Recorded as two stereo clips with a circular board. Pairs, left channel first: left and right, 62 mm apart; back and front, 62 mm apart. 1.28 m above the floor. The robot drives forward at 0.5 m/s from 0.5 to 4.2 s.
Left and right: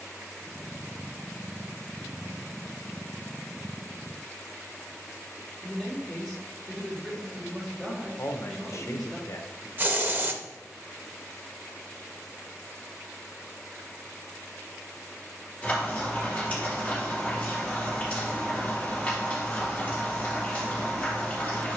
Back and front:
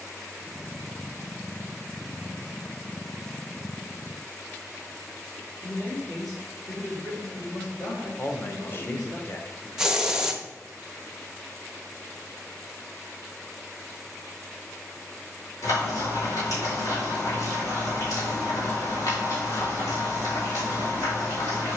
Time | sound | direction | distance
5.6 | a man speaking | 175° right | 3 m
8.2 | a man speaking | 125° left | 1.0 m
9.8 | a hiss | 75° right | 0.6 m
15.6 | frying | 160° left | 3 m